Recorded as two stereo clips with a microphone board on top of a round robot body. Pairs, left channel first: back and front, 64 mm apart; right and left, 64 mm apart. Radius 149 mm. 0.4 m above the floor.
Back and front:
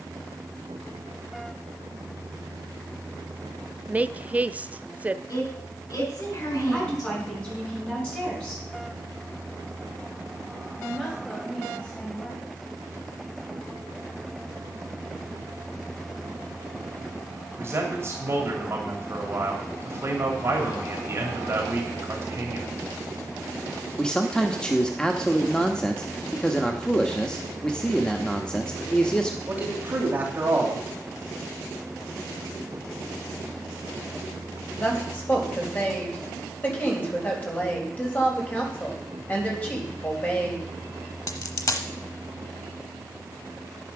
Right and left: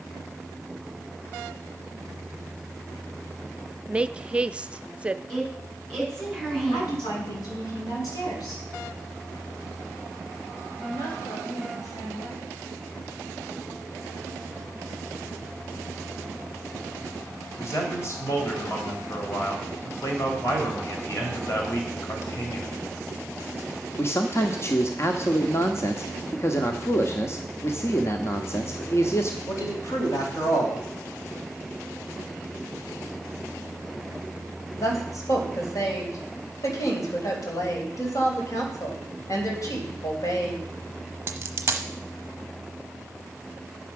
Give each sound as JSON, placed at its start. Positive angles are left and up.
{"t": 3.9, "sound": "a woman speaking", "azimuth_deg": 40, "distance_m": 0.8}
{"t": 5.3, "sound": "a woman speaking", "azimuth_deg": -170, "distance_m": 5.0}
{"t": 6.7, "sound": "a woman speaking", "azimuth_deg": -105, "distance_m": 6.0}
{"t": 10.8, "sound": "a woman speaking", "azimuth_deg": -105, "distance_m": 3.5}
{"t": 17.6, "sound": "a man speaking", "azimuth_deg": -50, "distance_m": 2.5}
{"t": 24.0, "sound": "a man speaking", "azimuth_deg": -105, "distance_m": 1.1}
{"t": 29.5, "sound": "a man speaking", "azimuth_deg": -60, "distance_m": 3.0}
{"t": 34.7, "sound": "a woman speaking", "azimuth_deg": -115, "distance_m": 3.5}
{"t": 41.3, "sound": "a dropped coin", "azimuth_deg": 150, "distance_m": 1.0}